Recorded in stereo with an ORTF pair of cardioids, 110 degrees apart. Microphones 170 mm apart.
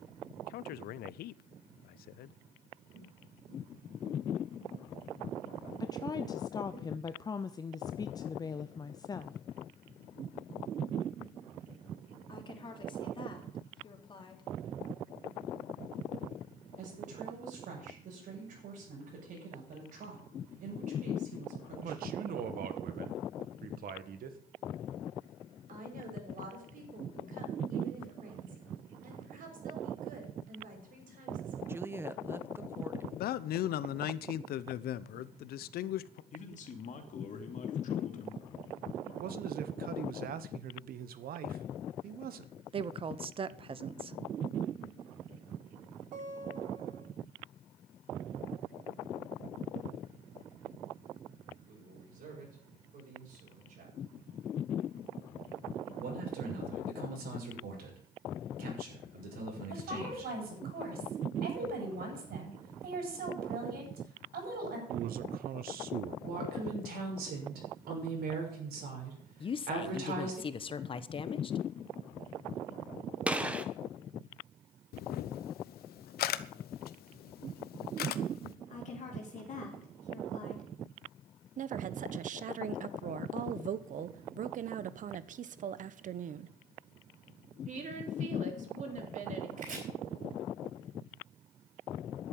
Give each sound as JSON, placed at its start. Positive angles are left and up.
{"t": 0.4, "sound": "a man speaking", "azimuth_deg": 65, "distance_m": 0.5}
{"t": 2.9, "sound": "footsteps", "azimuth_deg": -45, "distance_m": 6.0}
{"t": 5.8, "sound": "a woman speaking", "azimuth_deg": 25, "distance_m": 0.6}
{"t": 12.3, "sound": "a woman speaking", "azimuth_deg": 30, "distance_m": 3.5}
{"t": 16.8, "sound": "a woman speaking", "azimuth_deg": -65, "distance_m": 6.5}
{"t": 21.8, "sound": "a man speaking", "azimuth_deg": -60, "distance_m": 1.9}
{"t": 25.7, "sound": "a woman speaking", "azimuth_deg": -55, "distance_m": 6.5}
{"t": 31.7, "sound": "a woman speaking", "azimuth_deg": -15, "distance_m": 1.1}
{"t": 33.1, "sound": "a man speaking", "azimuth_deg": 65, "distance_m": 0.9}
{"t": 36.3, "sound": "a man speaking", "azimuth_deg": 50, "distance_m": 3.0}
{"t": 39.1, "sound": "a man speaking", "azimuth_deg": -60, "distance_m": 1.4}
{"t": 42.7, "sound": "a woman speaking", "azimuth_deg": -35, "distance_m": 0.8}
{"t": 46.1, "sound": "a guitar", "azimuth_deg": -55, "distance_m": 6.5}
{"t": 51.7, "sound": "a man speaking", "azimuth_deg": -60, "distance_m": 6.0}
{"t": 56.0, "sound": "a man speaking", "azimuth_deg": -65, "distance_m": 6.5}
{"t": 59.7, "sound": "a woman speaking", "azimuth_deg": -65, "distance_m": 8.5}
{"t": 64.9, "sound": "a man speaking", "azimuth_deg": -60, "distance_m": 0.8}
{"t": 66.2, "sound": "a woman speaking", "azimuth_deg": -70, "distance_m": 6.5}
{"t": 69.4, "sound": "a woman speaking", "azimuth_deg": 35, "distance_m": 1.1}
{"t": 73.3, "sound": "a gunshot", "azimuth_deg": -10, "distance_m": 1.4}
{"t": 74.9, "sound": "a camera shutter", "azimuth_deg": 65, "distance_m": 0.8}
{"t": 78.7, "sound": "a woman speaking", "azimuth_deg": 45, "distance_m": 2.5}
{"t": 81.6, "sound": "a woman speaking", "azimuth_deg": -50, "distance_m": 1.0}
{"t": 87.7, "sound": "a woman speaking", "azimuth_deg": -45, "distance_m": 4.0}
{"t": 89.6, "sound": "chopping", "azimuth_deg": -55, "distance_m": 6.5}